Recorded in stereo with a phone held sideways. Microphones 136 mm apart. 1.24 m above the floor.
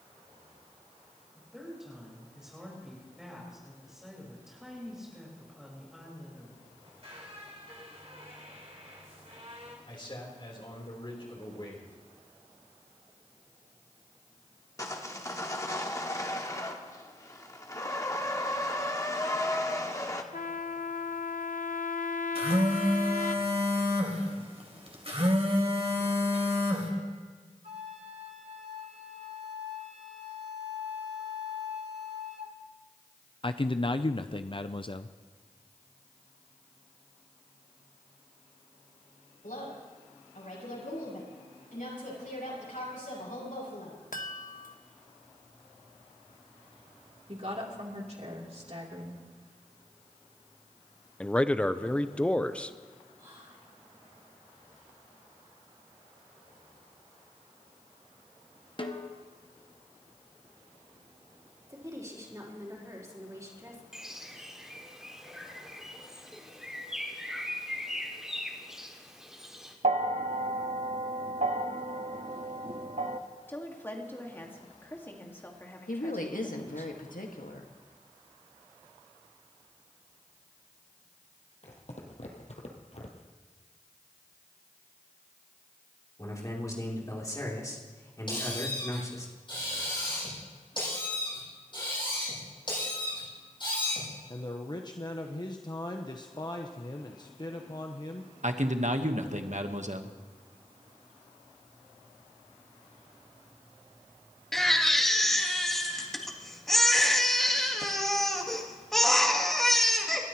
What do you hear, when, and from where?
1.4 s a woman speaking: 5° right (ahead or behind), 4.5 m
6.8 s a squeak: 50° right (ahead or behind), 2.5 m
9.9 s a man speaking: 35° left (ahead or behind), 3.5 m
14.8 s sawing: 25° left (ahead or behind), 1.1 m
20.3 s a trumpet: 80° left, 0.6 m
22.4 s a phone buzzing: 45° right (ahead or behind), 2.5 m
27.6 s a flute: 55° right (ahead or behind), 1.4 m
33.4 s a man speaking: 40° left (ahead or behind), 0.5 m
39.4 s a woman speaking: 80° left, 7 m
44.1 s a chime: 80° left, 0.9 m
47.3 s a woman speaking: 55° right (ahead or behind), 3.5 m
51.2 s a man speaking: 10° left (ahead or behind), 0.6 m
53.2 s whispering: 30° right (ahead or behind), 8 m
58.8 s a snare drum: 40° left (ahead or behind), 1.1 m
61.7 s a woman speaking: 25° right (ahead or behind), 3.5 m
63.9 s a bird: 5° right (ahead or behind), 2 m
69.8 s a bell: 70° right (ahead or behind), 1.2 m
73.5 s a woman speaking: 15° left (ahead or behind), 1.9 m
75.9 s a woman speaking: 80° left, 1.8 m
81.6 s footsteps: 55° left (ahead or behind), 3 m; by 83.3 s 50° left (ahead or behind), 1.9 m
86.2 s a man speaking: 25° left (ahead or behind), 3 m
88.3 s a squeak: 35° left (ahead or behind), 7.5 m
94.3 s a man speaking: 30° left (ahead or behind), 0.9 m
98.4 s a man speaking: 60° right (ahead or behind), 1.2 m
104.5 s a baby crying: centre (ahead or behind), 1.5 m